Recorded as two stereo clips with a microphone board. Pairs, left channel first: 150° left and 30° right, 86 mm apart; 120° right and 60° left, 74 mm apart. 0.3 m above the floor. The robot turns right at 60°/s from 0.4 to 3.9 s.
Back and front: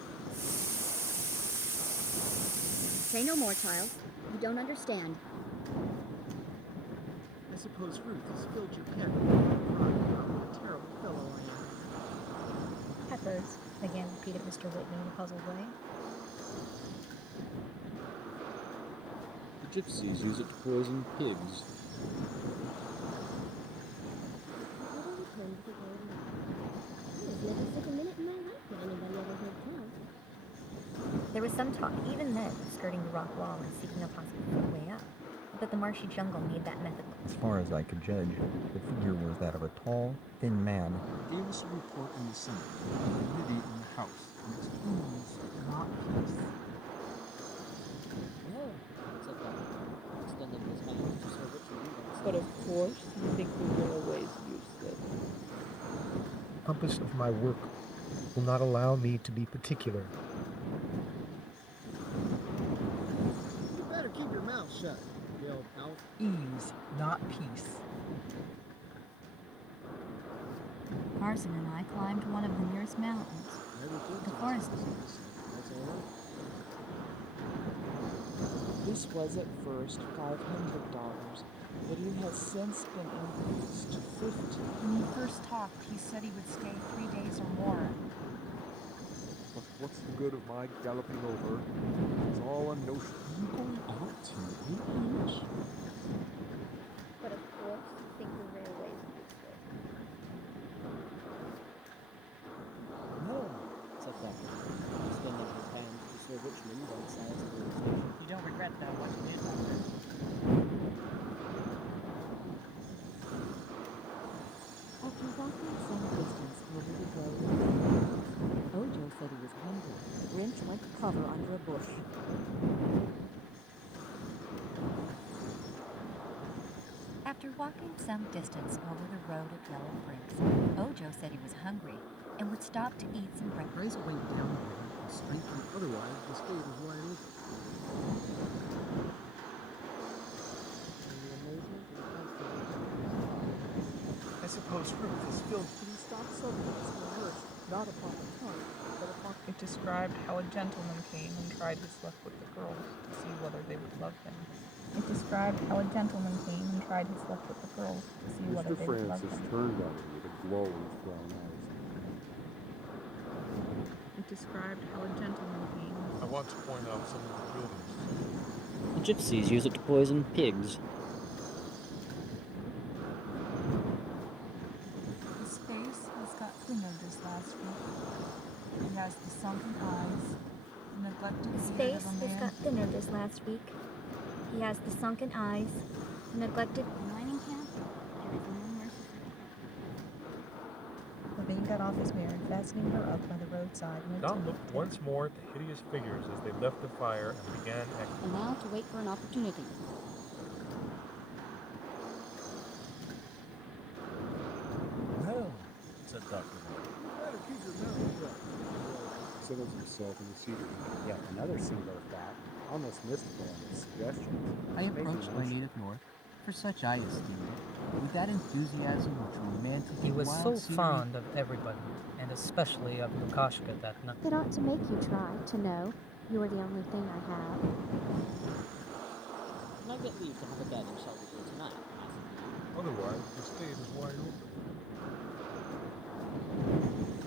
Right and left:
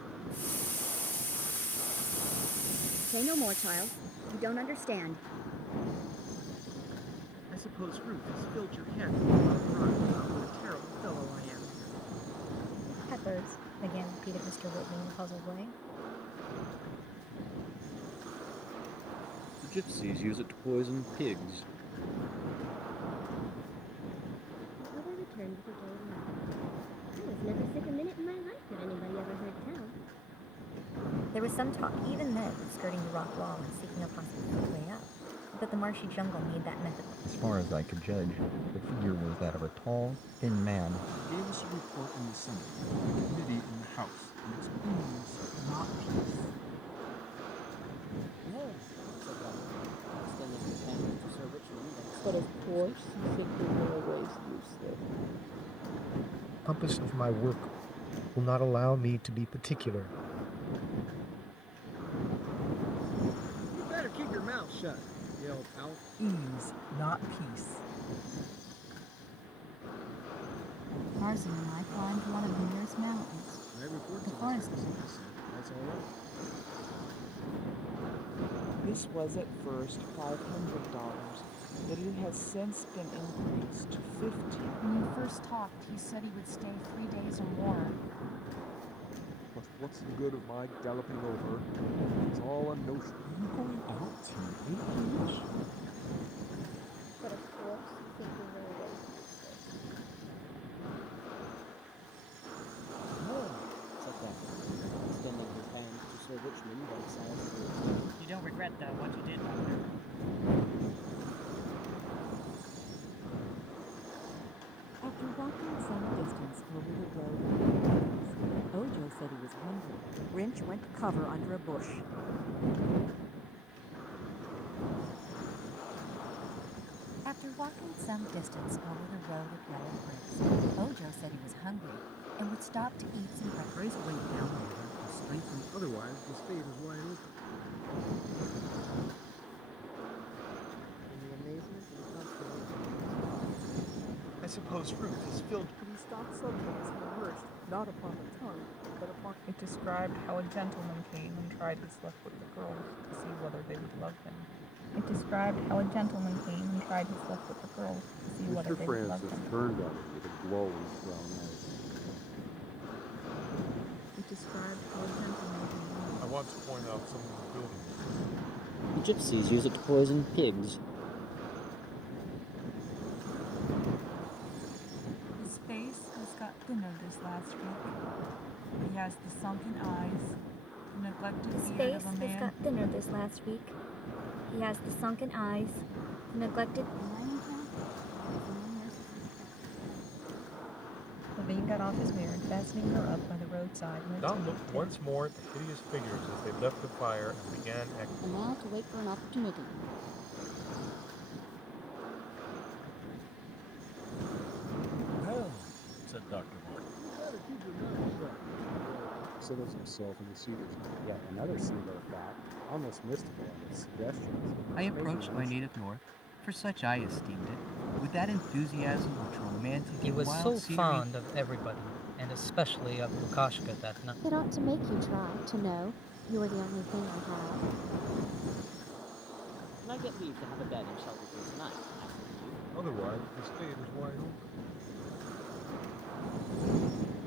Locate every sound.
3.1 s a woman speaking: 65° left; by 5.2 s 115° left
7.5 s a man speaking: 10° right
13.1 s a woman speaking: 150° right
19.6 s a man speaking: 10° right
24.8 s a woman speaking: 45° right
31.3 s a woman speaking: 155° right
37.2 s a man speaking: 5° left
41.2 s a man speaking: 170° right
44.8 s a woman speaking: 125° left
48.4 s a man speaking: 120° left
52.2 s a woman speaking: 70° left
56.6 s a man speaking: 175° right
63.7 s a man speaking: 10° right
66.2 s a woman speaking: 135° right
71.2 s a woman speaking: 65° left
73.7 s a man speaking: 30° right
78.8 s a woman speaking: 50° right
84.8 s a woman speaking: 110° right
89.5 s a man speaking: 90° right
93.2 s a woman speaking: 65° right
97.2 s a woman speaking: 140° right
103.2 s a man speaking: 85° right
108.2 s a man speaking: 5° left
115.0 s a woman speaking: 175° right
120.3 s a woman speaking: 30° right
127.2 s a woman speaking: 50° left
133.8 s a man speaking: 110° left
135.7 s a man speaking: 65° right
141.1 s a man speaking: 30° right
144.4 s a man speaking: 15° right
145.8 s a woman speaking: straight ahead
149.4 s a woman speaking: 80° left
154.9 s a woman speaking: 10° left
158.5 s a man speaking: 45° right
164.1 s a woman speaking: 130° right
166.2 s a man speaking: 85° left
169.0 s a man speaking: 120° right
175.4 s a woman speaking: 55° right
181.5 s a woman speaking: 90° left
187.0 s a woman speaking: 70° left
191.4 s a woman speaking: 175° left
194.2 s a man speaking: 165° right
198.2 s a woman speaking: 55° left
205.2 s a man speaking: 70° right
207.0 s a man speaking: 70° left
209.4 s a man speaking: 95° right
211.0 s a man speaking: 90° left
214.8 s a man speaking: 150° left
220.0 s a man speaking: 175° left
224.2 s a woman speaking: 90° left
229.8 s a man speaking: 10° right
232.8 s a man speaking: 90° left